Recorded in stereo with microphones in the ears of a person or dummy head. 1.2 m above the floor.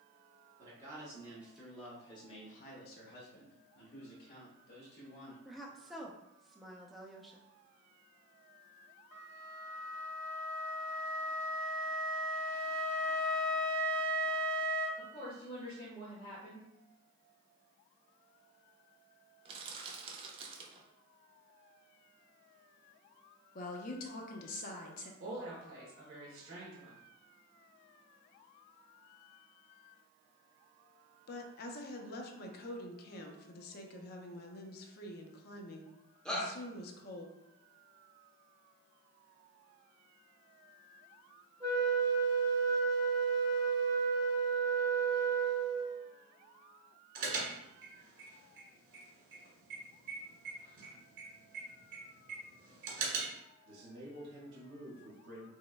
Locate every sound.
0.6 s a man speaking: 25° right (ahead or behind), 1.0 m; by 5.3 s 55° left (ahead or behind), 1.9 m
5.5 s a woman speaking: centre (ahead or behind), 0.5 m
9.1 s a flute: 70° left (ahead or behind), 0.8 m
15.0 s a woman speaking: 35° left (ahead or behind), 1.3 m
19.4 s crushing: 30° right (ahead or behind), 0.7 m
23.6 s a woman speaking: 50° left (ahead or behind), 0.7 m
25.2 s a woman speaking: 65° right (ahead or behind), 1.3 m
31.3 s a woman speaking: 55° left (ahead or behind), 0.6 m
36.2 s a shout: 5° left (ahead or behind), 0.7 m
41.6 s a flute: 10° right (ahead or behind), 1.5 m
47.1 s an alarm: 55° right (ahead or behind), 1.7 m
53.6 s a man speaking: 75° right (ahead or behind), 1.4 m